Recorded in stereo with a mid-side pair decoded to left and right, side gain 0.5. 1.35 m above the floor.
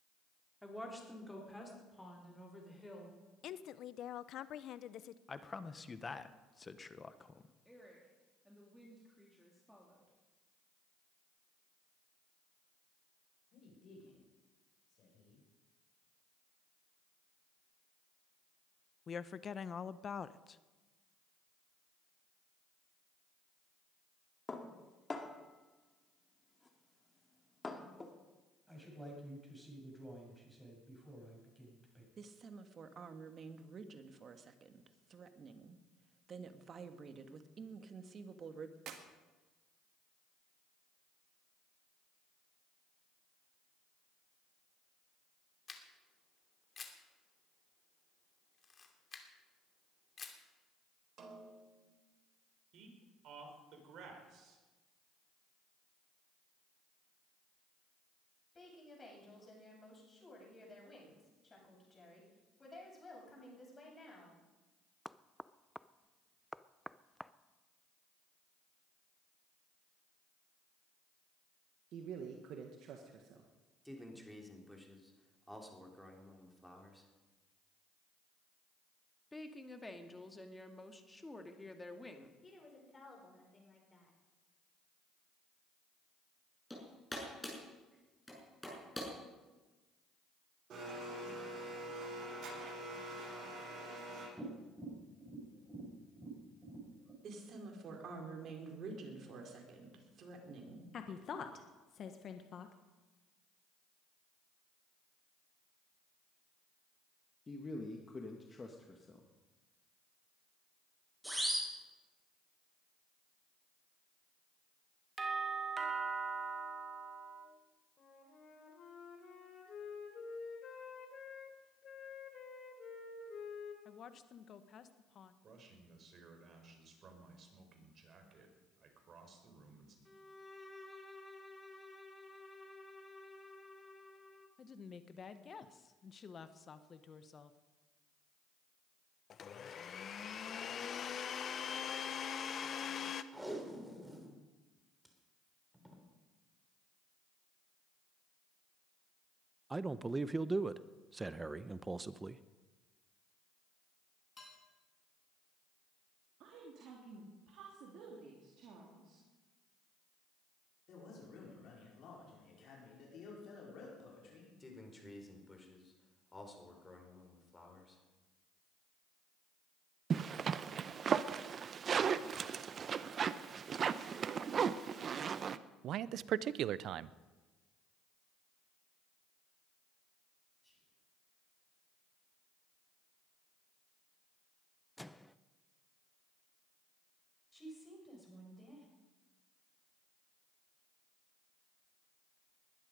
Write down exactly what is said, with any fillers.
I watched them go past the pond and over the hill. Instantly, Daryl comprehended the situation. I promise you that, said Sherlock Holmes. Eric and the wind creatures followed. What are you digging? Said he. We are forgetting all about it. I should like you to see the drawing, she said, before I begin to paint. This semaphore arm remained rigid for a second, threatening. Then it vibrated with inconceivable rid- Keep off the grass. Speaking of angels, and you're most sure to hear their wings, chuckled Jerry, for there's Will coming this way now. He really couldn't trust herself. Seedling trees and bushes also were growing among the flowers. Speaking of angels, and you're most sure to hear their wings. Peter was infallible in a thing like that. This semaphore arm remained rigid for a second, threatening. Happy thought, says Friend Fox. He really couldn't trust herself. I watched them go past the pond. Brushing the cigarette ashes from my smoking jacket, I crossed the room and... I didn't make a bad guess, and she laughed softly to herself. I don't believe he'll do it, said Harry impulsively. I'm talking possibilities, Charles. There was a rumor running at large in the academy that the old fellow wrote poetry. Seedling trees and bushes also were growing among the flowers. Why at this particular time? She seemed as one dead.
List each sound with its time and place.
0.6 s a woman speaking: 5° left, 3.5 m; by 3.1 s 15° left, 5.5 m
3.4 s a woman speaking: 65° left, 0.8 m
5.3 s a man speaking: 25° left, 1.1 m
7.7 s a woman speaking: straight ahead, 3 m
13.5 s a man speaking: 60° left, 6.5 m
19.1 s a woman speaking: 40° left, 0.6 m
24.5 s dishes clattering: 25° left, 2.5 m
28.7 s a man speaking: 5° right, 8 m
32.2 s a woman speaking: 45° right, 1.6 m
38.9 s a clap: 70° right, 1.8 m
45.7 s a camera shutter: 40° left, 2.5 m
51.2 s a snare drum: 50° right, 3.5 m
52.7 s a man speaking: 65° right, 4.5 m
58.5 s a woman speaking: 25° left, 8 m
65.0 s knocking: straight ahead, 0.5 m
71.9 s a man speaking: 70° right, 1.7 m
73.8 s a man speaking: straight ahead, 3.5 m
79.3 s a woman speaking: 15° left, 2.5 m
82.4 s a woman speaking: 30° left, 6 m
86.7 s hammering: 5° left, 5.5 m
90.7 s a blender: 60° right, 9 m
94.4 s tapping: 5° left, 7 m
97.2 s a woman speaking: 55° right, 4 m
100.9 s a woman speaking: 50° left, 1.3 m
107.5 s a man speaking: 25° left, 1.8 m
111.2 s a siren: 5° right, 8 m
115.2 s a doorbell: 30° right, 3 m
118.0 s a flute: 50° left, 3 m
123.8 s a woman speaking: 55° left, 1.5 m
125.4 s a man speaking: 50° right, 4.5 m
130.1 s a violin: 10° left, 2.5 m
134.6 s a woman speaking: 40° left, 1.2 m
139.3 s a blender: 50° left, 0.9 m
143.3 s tape being pulled: 5° right, 3.5 m
149.7 s a man speaking: 20° right, 0.7 m
154.4 s dishes clattering: 30° left, 8 m
156.4 s a woman speaking: 65° right, 3 m
160.9 s a man speaking: 60° left, 5 m
164.6 s a man speaking: 20° left, 4.5 m
170.1 s a zipper: 45° right, 0.7 m
175.8 s a man speaking: 65° right, 0.5 m
180.6 s whispering: 5° left, 8.5 m
185.0 s a microwave: 5° left, 0.6 m
187.5 s a woman speaking: 5° left, 7 m